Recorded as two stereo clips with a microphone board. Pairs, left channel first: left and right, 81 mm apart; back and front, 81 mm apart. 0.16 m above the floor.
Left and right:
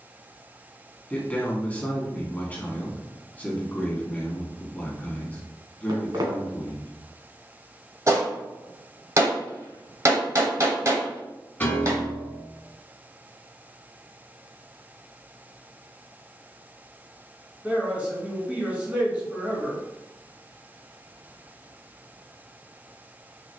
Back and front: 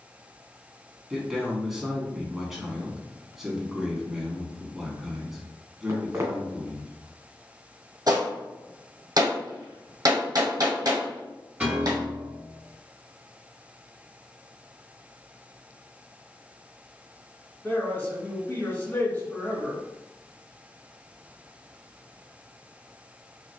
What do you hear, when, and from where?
1.1 s a man speaking: 75° left, 1.2 m
5.9 s footsteps: 60° right, 2 m
8.1 s a gunshot: 40° right, 1.1 m
11.6 s a piano: 55° left, 1.5 m
17.6 s a man speaking: 145° right, 1.7 m